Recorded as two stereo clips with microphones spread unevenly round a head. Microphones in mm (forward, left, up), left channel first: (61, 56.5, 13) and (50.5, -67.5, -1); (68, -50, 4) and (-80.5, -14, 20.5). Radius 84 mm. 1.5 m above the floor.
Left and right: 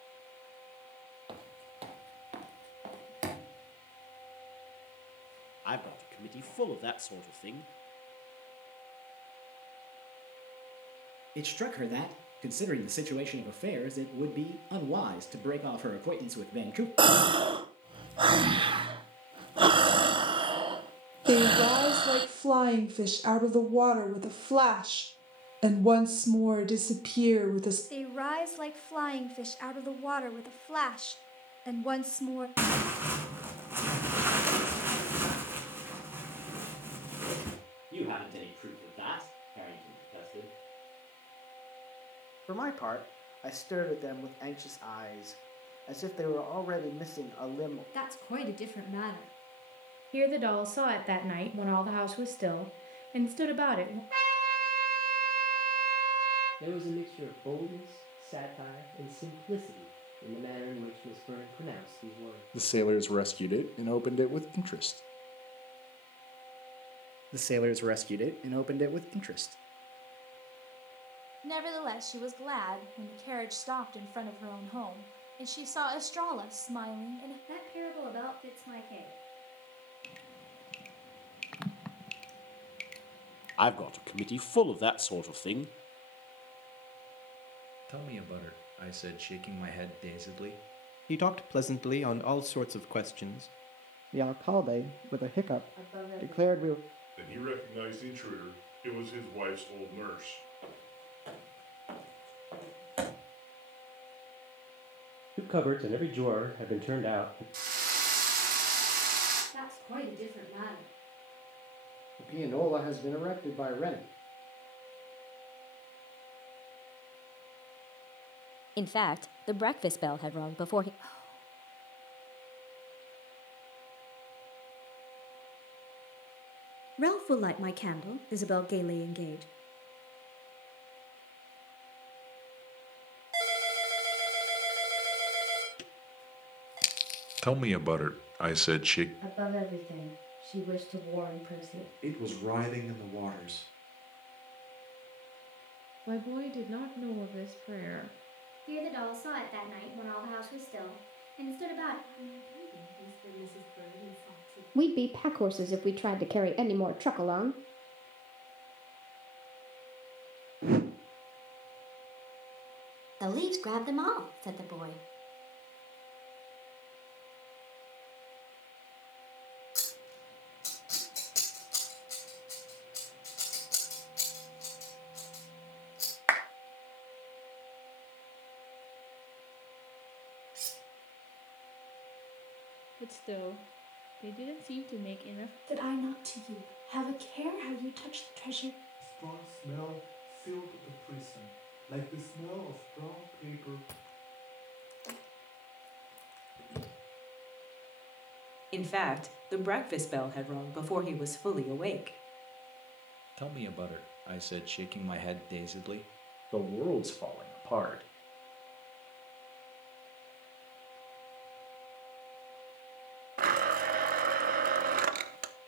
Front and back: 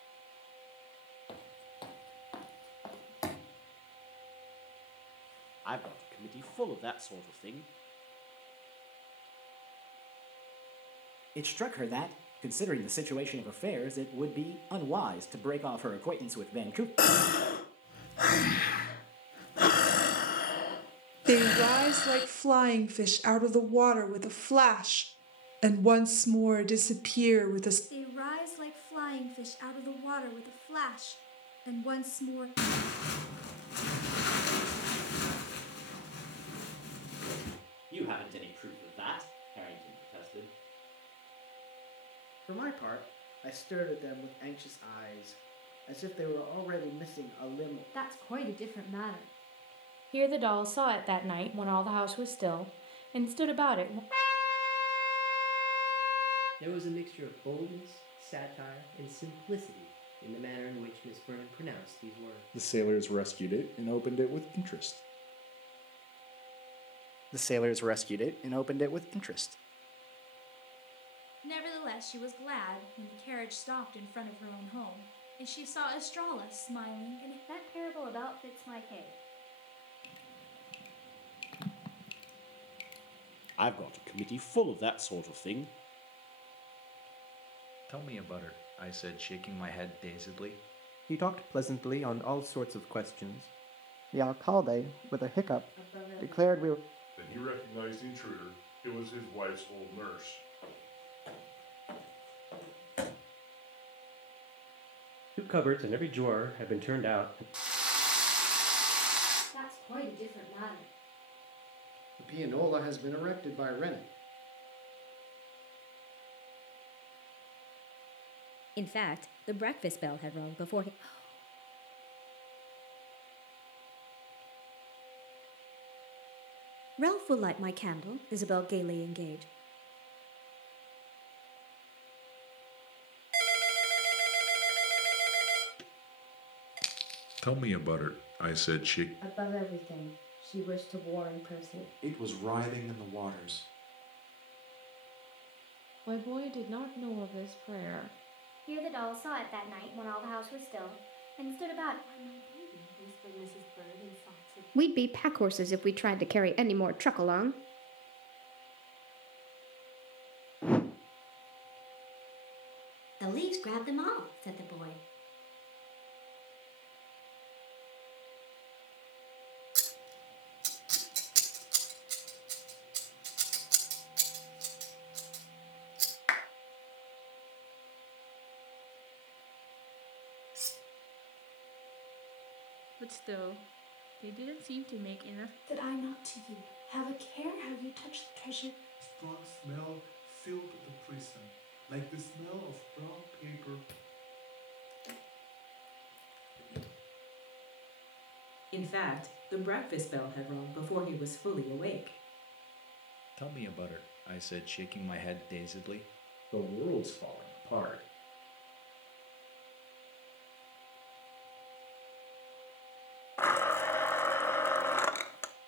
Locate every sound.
1.3 s footsteps: 60° right, 1.9 m; by 6.6 s 90° right, 5.5 m
5.7 s a man speaking: 75° left, 1.3 m
11.3 s a man speaking: 120° right, 1.7 m
17.0 s a gasp: 45° right, 0.8 m
21.3 s a woman speaking: 160° right, 1.5 m
27.9 s a woman speaking: 5° left, 1.9 m
32.6 s tearing paper: 20° right, 3 m
37.9 s a man speaking: 150° right, 4 m
42.5 s a man speaking: 20° left, 2.5 m
47.9 s a woman speaking: 70° left, 2.5 m
50.1 s a woman speaking: 140° right, 1.7 m
54.1 s a trumpet: 90° right, 7 m
56.6 s a man speaking: 160° right, 2 m
62.5 s a man speaking: 45° left, 1.3 m
67.3 s a man speaking: 100° right, 1.0 m
71.4 s a woman speaking: 35° right, 2 m
77.5 s a woman speaking: 95° right, 4 m
80.0 s dripping: 25° left, 0.8 m
83.6 s a man speaking: 45° left, 0.8 m
87.9 s a man speaking: 95° right, 1.7 m
91.1 s a man speaking: 65° left, 0.8 m
94.1 s a man speaking: 125° right, 0.5 m
95.8 s a woman speaking: 40° right, 7.5 m
97.2 s a man speaking: 80° right, 6.5 m
100.6 s footsteps: 70° right, 8.5 m; by 103.2 s 50° right, 6.5 m
105.4 s a man speaking: 155° right, 1.4 m
107.5 s a drill: 110° right, 4 m
109.5 s a woman speaking: 65° right, 4.5 m
112.2 s a man speaking: 165° left, 3 m
118.8 s a woman speaking: 35° left, 0.6 m
121.0 s whispering: 15° left, 3.5 m
127.0 s a woman speaking: 120° left, 0.9 m
133.3 s a ringtone: 170° right, 2.5 m
135.8 s a crack: 70° left, 0.8 m
137.4 s a man speaking: 10° right, 1.2 m
139.2 s a woman speaking: 80° right, 8.5 m
142.0 s a man speaking: 135° right, 4 m
146.1 s a woman speaking: 140° right, 1.3 m
148.7 s a woman speaking: 115° right, 4.5 m
152.0 s a woman speaking: 100° right, 4 m
154.8 s a woman speaking: 160° right, 0.6 m
160.6 s a whoosh: 100° right, 0.8 m
163.2 s a woman speaking: 35° right, 3 m
169.8 s scissors: 155° left, 3.5 m
176.3 s a clap: 20° right, 3 m
180.6 s cutlery clinking: 125° right, 1.3 m
183.0 s a woman speaking: 140° left, 1.1 m
185.7 s a woman speaking: 60° right, 7.5 m
189.0 s a man speaking: 160° left, 4 m
193.9 s chewing: 20° left, 2.5 m
198.7 s a woman speaking: 5° right, 4 m
203.4 s a man speaking: 55° right, 1.4 m
206.5 s a man speaking: 5° right, 2.5 m
213.4 s a blender: 90° right, 0.9 m